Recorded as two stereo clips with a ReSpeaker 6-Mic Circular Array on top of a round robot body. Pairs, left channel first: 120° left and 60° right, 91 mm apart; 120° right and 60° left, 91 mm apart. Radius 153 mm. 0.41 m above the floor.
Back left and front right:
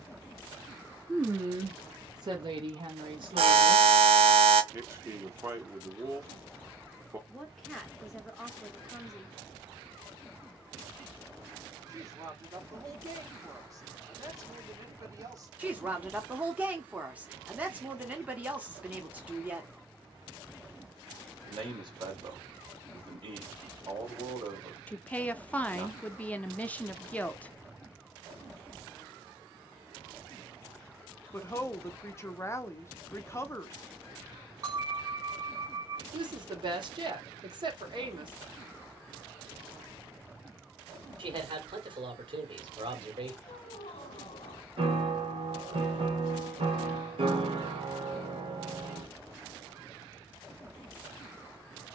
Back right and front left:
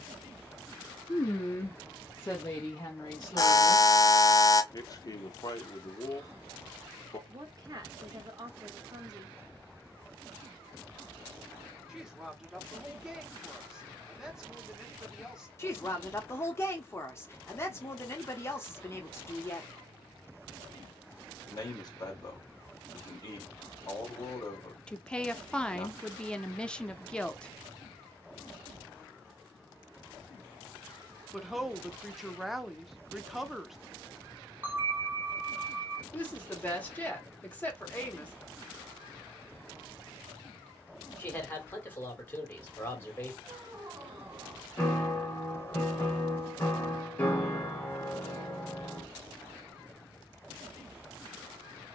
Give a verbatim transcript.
Hmm, said Lady Henry slowly. Next came a fight with the wolf. What cat would ever offer the candy? She's rounded up the whole gang for us. And that's more than anybody else. She's rounded up the whole gang for us. And that's more than anybody else has been able to do yet. Name is bad though. You can eat all the world over. To pay a fine no. would be an admission of guilt. But ho, the creature rallies, recovers. This is the best yet, except for Amos. She had had plentiful opportunities for observation.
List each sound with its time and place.
1.1 s a woman speaking: 110° right, 1.0 m; by 3.9 s 50° right, 2 m
3.4 s a buzzer: 65° right, 0.6 m
4.7 s a man speaking: 105° right, 1.4 m
7.3 s a woman speaking: 30° left, 1.0 m
11.9 s a woman speaking: 25° right, 1.9 m
15.6 s a woman speaking: 115° right, 1.2 m
21.4 s a man speaking: 75° right, 1.9 m
24.9 s a woman speaking: 175° left, 0.8 m
31.3 s a woman speaking: 145° left, 0.8 m
34.6 s a bell: 10° right, 1.2 m
36.1 s a woman speaking: 50° right, 2.0 m
41.2 s a man speaking: 55° right, 2.5 m
43.4 s a squeak: 115° left, 0.6 m
44.8 s a piano: 50° right, 1.7 m